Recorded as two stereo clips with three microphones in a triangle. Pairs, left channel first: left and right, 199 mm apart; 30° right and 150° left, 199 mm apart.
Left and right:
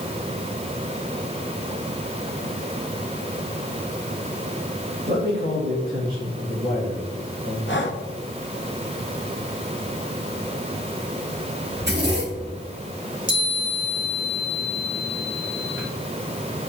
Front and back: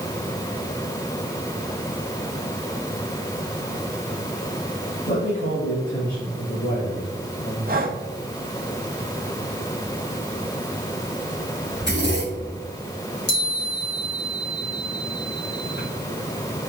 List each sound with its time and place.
5.1 s a man speaking: 70° right, 2.5 m
7.7 s breathing: 110° left, 1.0 m
11.8 s a zipper: 60° right, 3 m
13.3 s a chime: 65° right, 2.5 m